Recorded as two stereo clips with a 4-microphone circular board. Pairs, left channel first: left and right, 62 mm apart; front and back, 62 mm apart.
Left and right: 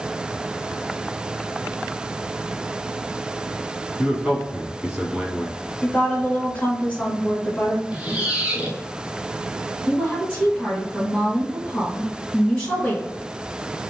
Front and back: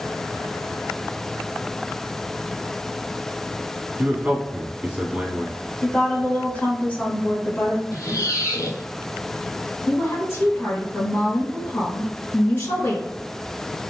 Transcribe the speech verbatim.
You have helped me, he said lamely. You got a little accomplice on board the boat. We will have a tea party for Molly and Paul, and you shall wait.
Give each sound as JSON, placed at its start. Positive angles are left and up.
{"t": 4.0, "sound": "a man speaking", "azimuth_deg": -155, "distance_m": 1.4}
{"t": 5.8, "sound": "a woman speaking", "azimuth_deg": 40, "distance_m": 1.2}
{"t": 7.9, "sound": "a squeak", "azimuth_deg": -25, "distance_m": 1.0}
{"t": 9.9, "sound": "a woman speaking", "azimuth_deg": 10, "distance_m": 1.9}